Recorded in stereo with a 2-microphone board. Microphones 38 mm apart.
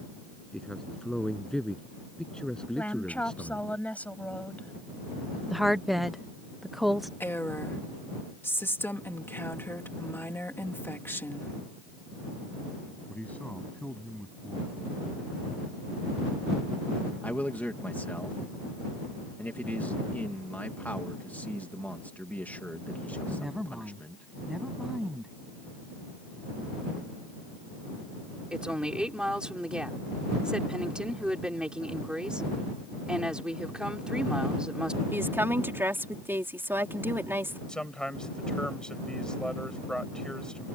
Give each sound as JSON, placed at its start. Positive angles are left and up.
{"t": 0.5, "sound": "a man speaking", "side_deg": 20}
{"t": 2.8, "sound": "a woman speaking", "side_deg": 40}
{"t": 5.5, "sound": "a woman speaking", "side_deg": 0}
{"t": 7.2, "sound": "a woman speaking", "side_deg": 85}
{"t": 13.1, "sound": "a man speaking", "side_deg": 45}
{"t": 17.2, "sound": "a man speaking", "side_deg": 50}
{"t": 23.3, "sound": "a woman speaking", "side_deg": -10}
{"t": 28.5, "sound": "a woman speaking", "side_deg": -25}
{"t": 35.1, "sound": "a woman speaking", "side_deg": -80}
{"t": 37.7, "sound": "a man speaking", "side_deg": 20}